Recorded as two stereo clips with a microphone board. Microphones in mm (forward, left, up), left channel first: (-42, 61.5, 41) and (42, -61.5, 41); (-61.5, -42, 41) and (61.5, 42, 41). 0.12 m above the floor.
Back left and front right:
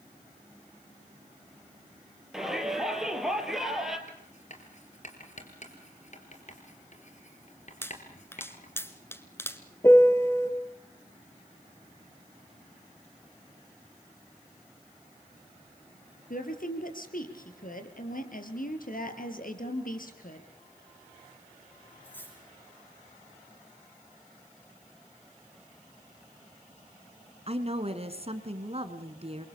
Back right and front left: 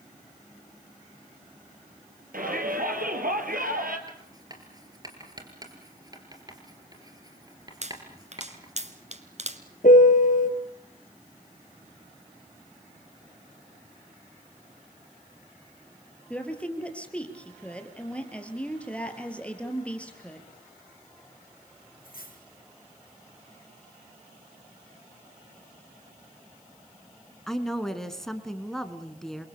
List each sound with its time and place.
2.3 s a shout: 30° left, 4 m
4.1 s writing: 95° left, 4 m
7.8 s a pop: 55° left, 1.6 m
9.8 s a piano: 165° right, 2 m
16.3 s a woman speaking: 135° left, 3.5 m
22.0 s cutlery clinking: 160° right, 5 m
27.5 s a woman speaking: 60° right, 2.0 m